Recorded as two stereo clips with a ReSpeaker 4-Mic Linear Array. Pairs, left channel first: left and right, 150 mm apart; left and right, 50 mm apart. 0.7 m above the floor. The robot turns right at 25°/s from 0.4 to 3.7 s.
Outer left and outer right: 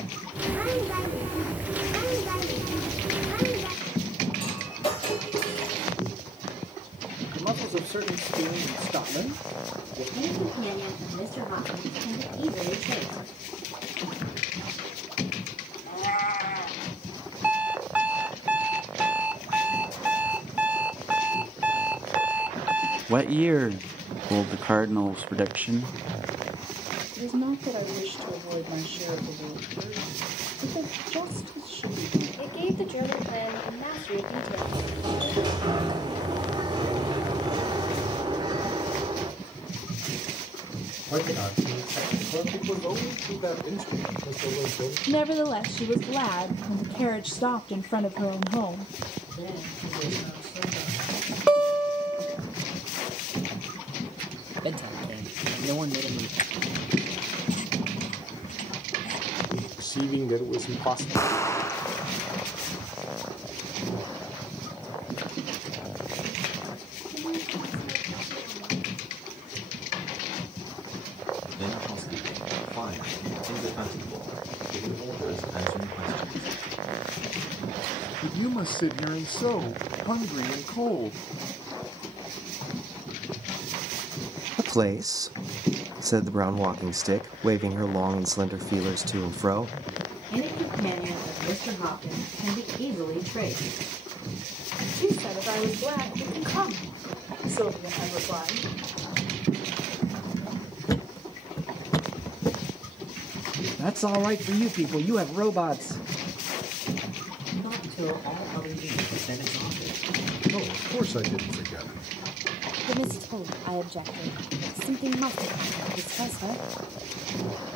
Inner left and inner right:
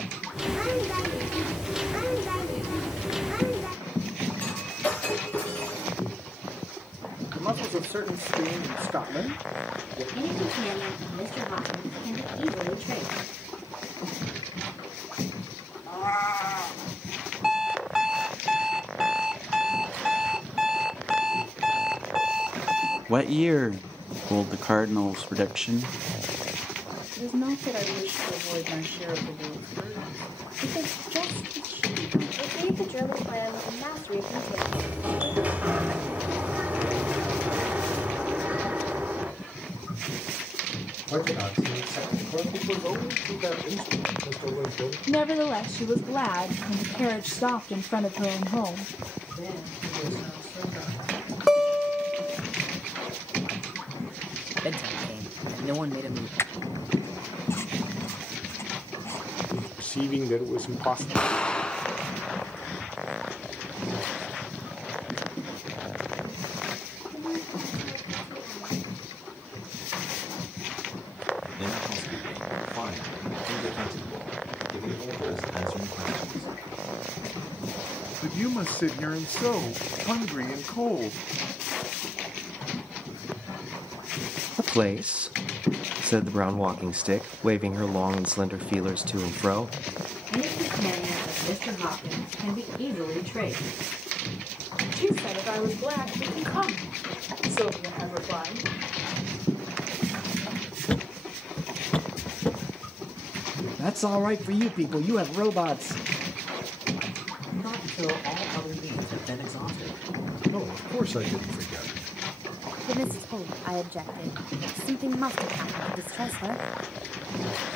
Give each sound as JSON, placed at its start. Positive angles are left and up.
{"t": 4.4, "sound": "breaking glass", "side_deg": 35, "distance_m": 8.5}
{"t": 7.3, "sound": "a man speaking", "side_deg": -50, "distance_m": 1.7}
{"t": 10.1, "sound": "a woman speaking", "side_deg": 20, "distance_m": 10.0}
{"t": 15.9, "sound": "a cat meowing", "side_deg": 70, "distance_m": 1.3}
{"t": 17.4, "sound": "an alarm clock", "side_deg": -10, "distance_m": 0.8}
{"t": 23.1, "sound": "a man speaking", "side_deg": -10, "distance_m": 0.6}
{"t": 27.2, "sound": "a woman speaking", "side_deg": -40, "distance_m": 1.8}
{"t": 32.4, "sound": "a woman speaking", "side_deg": 55, "distance_m": 3.0}
{"t": 34.6, "sound": "a sliding door", "side_deg": -30, "distance_m": 2.5}
{"t": 41.1, "sound": "a man speaking", "side_deg": 5, "distance_m": 8.0}
{"t": 42.5, "sound": "a man speaking", "side_deg": 25, "distance_m": 3.0}
{"t": 45.1, "sound": "a woman speaking", "side_deg": 35, "distance_m": 0.8}
{"t": 49.2, "sound": "a woman speaking", "side_deg": 30, "distance_m": 4.5}
{"t": 51.5, "sound": "a guitar", "side_deg": -5, "distance_m": 1.8}
{"t": 54.6, "sound": "a man speaking", "side_deg": -35, "distance_m": 1.1}
{"t": 56.4, "sound": "a squeak", "side_deg": 55, "distance_m": 0.7}
{"t": 59.8, "sound": "a man speaking", "side_deg": 25, "distance_m": 1.4}
{"t": 61.1, "sound": "an explosion", "side_deg": 20, "distance_m": 1.4}
{"t": 67.1, "sound": "a woman speaking", "side_deg": 30, "distance_m": 8.5}
{"t": 71.6, "sound": "a man speaking", "side_deg": 10, "distance_m": 6.5}
{"t": 78.2, "sound": "a man speaking", "side_deg": 30, "distance_m": 1.0}
{"t": 84.6, "sound": "a man speaking", "side_deg": -25, "distance_m": 0.6}
{"t": 90.3, "sound": "a woman speaking", "side_deg": 20, "distance_m": 9.5}
{"t": 95.0, "sound": "a woman speaking", "side_deg": -15, "distance_m": 3.5}
{"t": 100.9, "sound": "a thud", "side_deg": 25, "distance_m": 1.2}
{"t": 103.8, "sound": "a man speaking", "side_deg": 5, "distance_m": 0.7}
{"t": 107.5, "sound": "a man speaking", "side_deg": 65, "distance_m": 4.5}
{"t": 110.5, "sound": "a man speaking", "side_deg": 0, "distance_m": 1.6}
{"t": 112.9, "sound": "a woman speaking", "side_deg": -35, "distance_m": 1.1}